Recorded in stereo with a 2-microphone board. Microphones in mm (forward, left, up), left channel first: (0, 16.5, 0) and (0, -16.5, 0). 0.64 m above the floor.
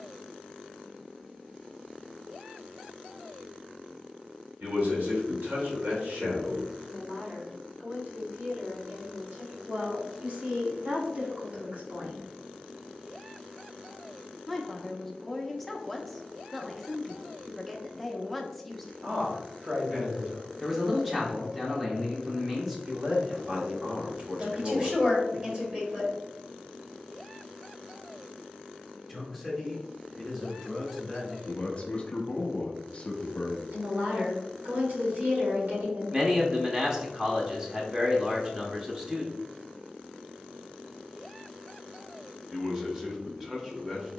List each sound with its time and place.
4.6 s a man speaking: 70° right (ahead or behind), 1.7 m
6.8 s a woman speaking: 55° right (ahead or behind), 1.9 m
9.7 s a woman speaking: 45° right (ahead or behind), 1.6 m
14.5 s a woman speaking: 5° left (ahead or behind), 0.5 m
19.0 s a man speaking: 45° right (ahead or behind), 1.5 m
20.6 s a man speaking: 5° right (ahead or behind), 1.1 m
22.9 s a man speaking: 30° right (ahead or behind), 0.8 m
24.4 s a woman speaking: 30° right (ahead or behind), 1.5 m
29.1 s a man speaking: 5° right (ahead or behind), 1.2 m
31.5 s a man speaking: 40° left (ahead or behind), 0.8 m
33.7 s a woman speaking: 65° right (ahead or behind), 1.7 m
36.1 s a man speaking: 15° right (ahead or behind), 0.6 m
42.5 s a man speaking: 15° right (ahead or behind), 0.9 m